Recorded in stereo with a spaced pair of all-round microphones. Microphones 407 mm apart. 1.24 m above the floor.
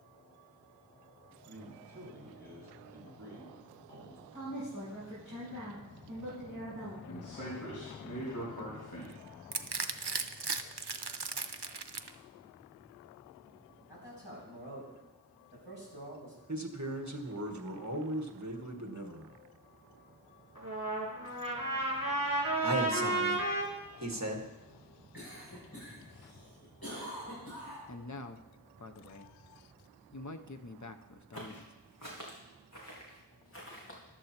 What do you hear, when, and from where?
1.5 s a man speaking: 40° right (ahead or behind), 4 m
4.3 s a woman speaking: 45° left (ahead or behind), 6.5 m
7.1 s a man speaking: 45° left (ahead or behind), 2.5 m
9.5 s crushing: 75° right (ahead or behind), 0.6 m
13.9 s a man speaking: 75° left (ahead or behind), 6.5 m
16.5 s a man speaking: 45° right (ahead or behind), 1.4 m
20.6 s a trumpet: 50° right (ahead or behind), 3 m
22.6 s a man speaking: 40° right (ahead or behind), 1.6 m
25.1 s a cough: 65° left (ahead or behind), 6 m
27.9 s a man speaking: 45° left (ahead or behind), 0.6 m
31.3 s footsteps: 60° left (ahead or behind), 3 m; by 34.2 s 25° left (ahead or behind), 4.5 m